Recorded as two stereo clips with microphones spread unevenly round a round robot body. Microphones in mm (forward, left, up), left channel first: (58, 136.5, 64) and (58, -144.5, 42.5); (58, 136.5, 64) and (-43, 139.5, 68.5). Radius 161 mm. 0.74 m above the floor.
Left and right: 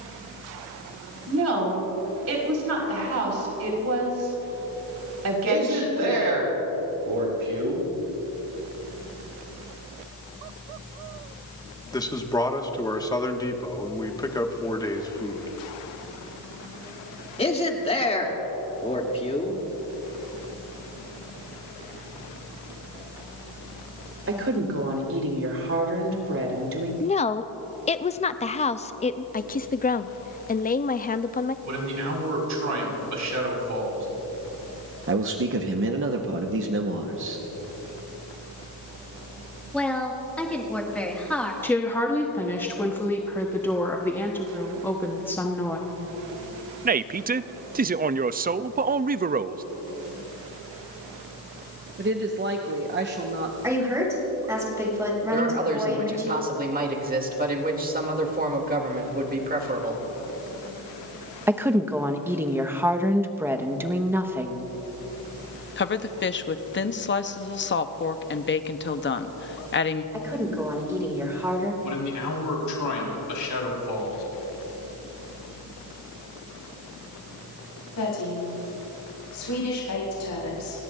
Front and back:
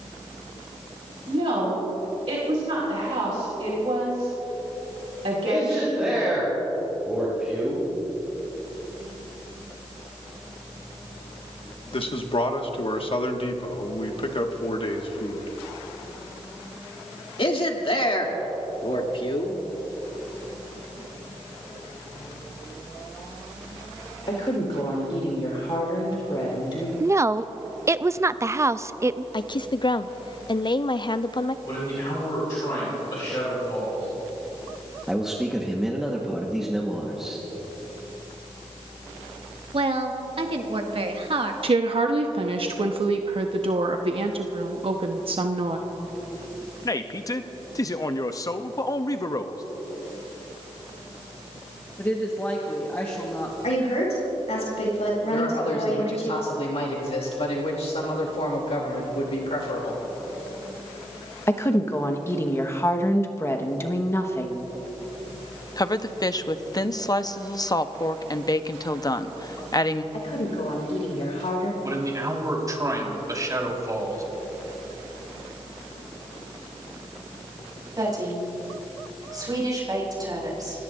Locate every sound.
1.3 s a woman speaking: 130° right, 4.5 m
5.5 s a man speaking: 95° right, 6 m
11.9 s a man speaking: 10° left, 1.7 m
17.4 s a man speaking: 20° left, 2.5 m
24.3 s a woman speaking: 50° right, 4 m
27.0 s a woman speaking: 140° left, 0.5 m
29.3 s a woman speaking: 30° left, 0.7 m
31.6 s a man speaking: 65° right, 5 m
35.1 s a man speaking: 95° right, 1.1 m
39.7 s a woman speaking: straight behind, 1.8 m
41.6 s a woman speaking: 175° left, 1.0 m
46.9 s a man speaking: 45° right, 0.6 m
52.0 s a woman speaking: 60° right, 1.2 m
53.6 s a woman speaking: 10° right, 7.5 m
55.3 s a man speaking: 30° right, 3 m
61.5 s a woman speaking: 25° right, 1.2 m
65.8 s a woman speaking: 45° left, 1.0 m
70.1 s a woman speaking: 10° right, 2.5 m
71.8 s a man speaking: 125° left, 4.5 m
78.0 s a woman speaking: 130° left, 7 m